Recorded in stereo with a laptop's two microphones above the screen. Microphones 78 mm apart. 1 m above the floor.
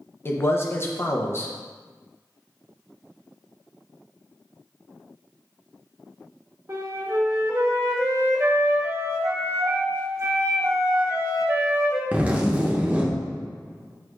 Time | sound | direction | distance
0.2 | a man speaking | 30° left (ahead or behind) | 0.6 m
6.7 | a flute | 45° right (ahead or behind) | 0.8 m
12.1 | a zipper | 20° right (ahead or behind) | 0.6 m